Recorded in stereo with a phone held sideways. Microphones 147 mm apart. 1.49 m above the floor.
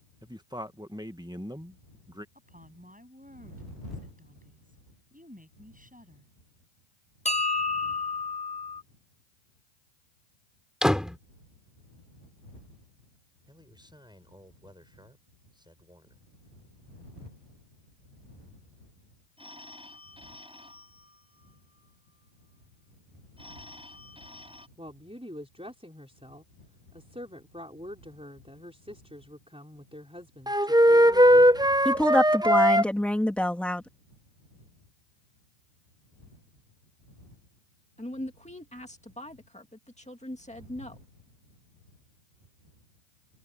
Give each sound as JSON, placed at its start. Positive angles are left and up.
{"t": 0.2, "sound": "a man speaking", "side_deg": -30}
{"t": 2.4, "sound": "a woman speaking", "side_deg": -65}
{"t": 7.2, "sound": "a bell", "side_deg": 50}
{"t": 10.8, "sound": "a door slam", "side_deg": -5}
{"t": 13.5, "sound": "a man speaking", "side_deg": -30}
{"t": 19.4, "sound": "a phone ringing", "side_deg": -40}
{"t": 24.8, "sound": "a woman speaking", "side_deg": -40}
{"t": 30.5, "sound": "a flute", "side_deg": -25}
{"t": 31.9, "sound": "a woman speaking", "side_deg": 10}
{"t": 38.0, "sound": "a woman speaking", "side_deg": 50}